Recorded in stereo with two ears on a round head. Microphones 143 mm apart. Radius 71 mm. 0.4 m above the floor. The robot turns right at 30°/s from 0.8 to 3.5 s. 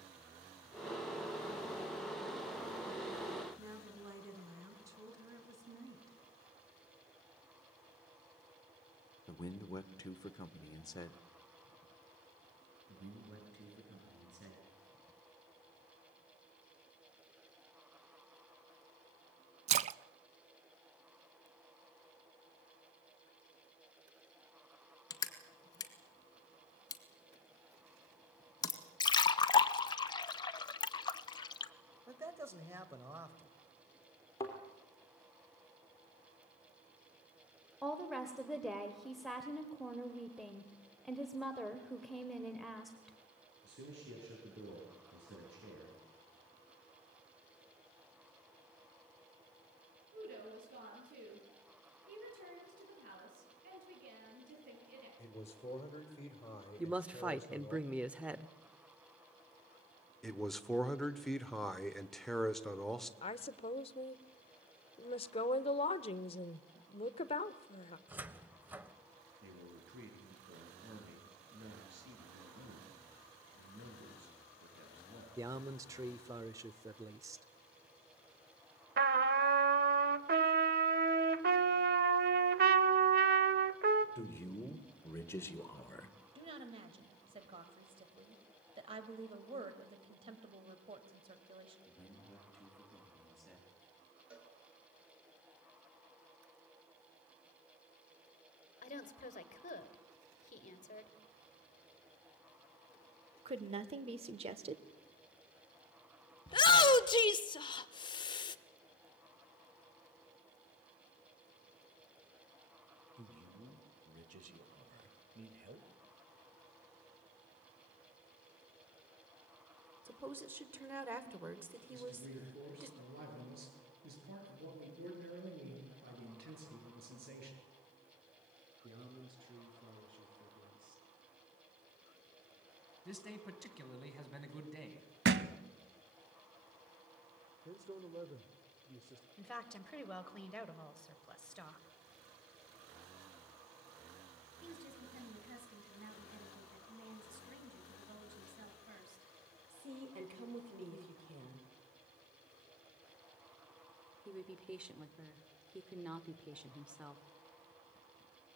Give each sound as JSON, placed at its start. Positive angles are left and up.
{"t": 3.6, "sound": "a woman speaking", "side_deg": -20, "distance_m": 4.0}
{"t": 9.3, "sound": "a man speaking", "side_deg": 25, "distance_m": 0.9}
{"t": 12.9, "sound": "a man speaking", "side_deg": -75, "distance_m": 7.5}
{"t": 19.7, "sound": "a splash", "side_deg": -40, "distance_m": 0.5}
{"t": 25.1, "sound": "crushing", "side_deg": 25, "distance_m": 1.9}
{"t": 29.0, "sound": "a splash", "side_deg": 30, "distance_m": 0.7}
{"t": 32.1, "sound": "a man speaking", "side_deg": -15, "distance_m": 1.7}
{"t": 34.4, "sound": "a thud", "side_deg": 20, "distance_m": 3.5}
{"t": 37.8, "sound": "a woman speaking", "side_deg": 0, "distance_m": 1.5}
{"t": 43.6, "sound": "a man speaking", "side_deg": -80, "distance_m": 7.5}
{"t": 50.1, "sound": "a woman speaking", "side_deg": -55, "distance_m": 9.5}
{"t": 55.2, "sound": "a man speaking", "side_deg": 20, "distance_m": 2.0}
{"t": 56.8, "sound": "a man speaking", "side_deg": -5, "distance_m": 0.9}
{"t": 60.2, "sound": "a man speaking", "side_deg": 5, "distance_m": 1.1}
{"t": 63.2, "sound": "a woman speaking", "side_deg": 35, "distance_m": 0.9}
{"t": 68.1, "sound": "a cupboard door", "side_deg": -10, "distance_m": 1.2}
{"t": 69.4, "sound": "a man speaking", "side_deg": -80, "distance_m": 6.5}
{"t": 75.4, "sound": "a man speaking", "side_deg": -20, "distance_m": 0.8}
{"t": 79.0, "sound": "a trumpet", "side_deg": -60, "distance_m": 1.2}
{"t": 84.2, "sound": "a man speaking", "side_deg": 15, "distance_m": 1.5}
{"t": 86.3, "sound": "a woman speaking", "side_deg": -35, "distance_m": 2.5}
{"t": 91.9, "sound": "a man speaking", "side_deg": 0, "distance_m": 8.5}
{"t": 94.3, "sound": "a cowbell", "side_deg": -10, "distance_m": 4.0}
{"t": 98.8, "sound": "a woman speaking", "side_deg": 50, "distance_m": 1.6}
{"t": 103.5, "sound": "a woman speaking", "side_deg": -35, "distance_m": 1.2}
{"t": 106.5, "sound": "a shout", "side_deg": 30, "distance_m": 0.9}
{"t": 113.2, "sound": "a man speaking", "side_deg": -50, "distance_m": 2.0}
{"t": 120.0, "sound": "a woman speaking", "side_deg": -15, "distance_m": 1.8}
{"t": 121.9, "sound": "a man speaking", "side_deg": -60, "distance_m": 8.5}
{"t": 128.8, "sound": "a man speaking", "side_deg": -30, "distance_m": 4.5}
{"t": 133.1, "sound": "a man speaking", "side_deg": 0, "distance_m": 3.0}
{"t": 135.2, "sound": "a thud", "side_deg": -70, "distance_m": 1.0}
{"t": 137.7, "sound": "a man speaking", "side_deg": -20, "distance_m": 1.2}
{"t": 139.4, "sound": "a woman speaking", "side_deg": 5, "distance_m": 1.6}
{"t": 144.6, "sound": "a woman speaking", "side_deg": -50, "distance_m": 3.5}
{"t": 149.7, "sound": "a woman speaking", "side_deg": -45, "distance_m": 2.5}
{"t": 154.2, "sound": "a woman speaking", "side_deg": -5, "distance_m": 1.1}